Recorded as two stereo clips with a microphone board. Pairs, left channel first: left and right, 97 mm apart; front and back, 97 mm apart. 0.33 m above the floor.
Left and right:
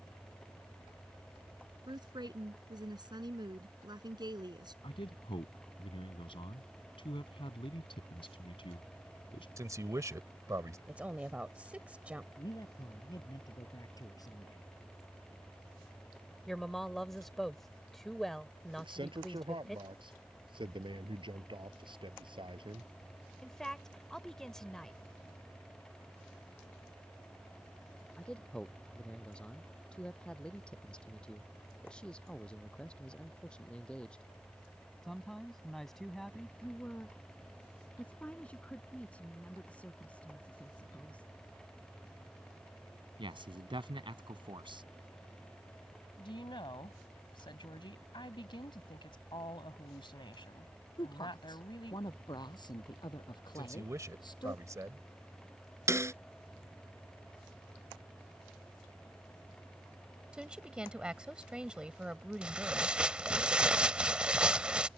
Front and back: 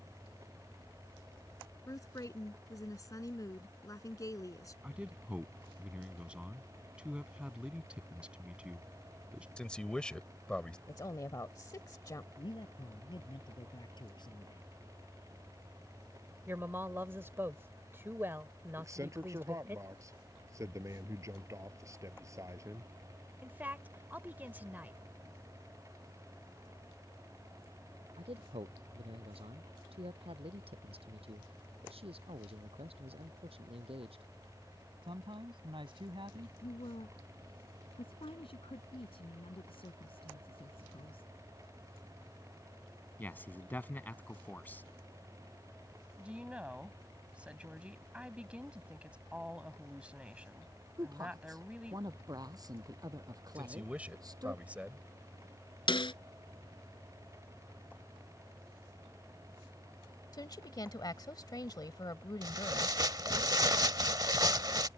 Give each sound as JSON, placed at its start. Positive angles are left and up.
{"t": 1.9, "sound": "a woman speaking", "azimuth_deg": -50}
{"t": 4.8, "sound": "a man speaking", "azimuth_deg": 100}
{"t": 9.6, "sound": "a man speaking", "azimuth_deg": -75}
{"t": 10.9, "sound": "a woman speaking", "azimuth_deg": -25}
{"t": 12.4, "sound": "a man speaking", "azimuth_deg": 40}
{"t": 16.5, "sound": "a woman speaking", "azimuth_deg": 175}
{"t": 18.8, "sound": "a man speaking", "azimuth_deg": -120}
{"t": 23.4, "sound": "a woman speaking", "azimuth_deg": 165}
{"t": 28.2, "sound": "a man speaking", "azimuth_deg": 170}
{"t": 35.0, "sound": "a man speaking", "azimuth_deg": 175}
{"t": 36.6, "sound": "a woman speaking", "azimuth_deg": 15}
{"t": 43.2, "sound": "a man speaking", "azimuth_deg": -70}
{"t": 46.2, "sound": "a woman speaking", "azimuth_deg": 105}
{"t": 51.0, "sound": "a woman speaking", "azimuth_deg": 130}
{"t": 53.5, "sound": "a man speaking", "azimuth_deg": -115}
{"t": 55.9, "sound": "a snare drum", "azimuth_deg": -30}
{"t": 60.3, "sound": "a woman speaking", "azimuth_deg": -15}
{"t": 62.4, "sound": "tearing paper", "azimuth_deg": -165}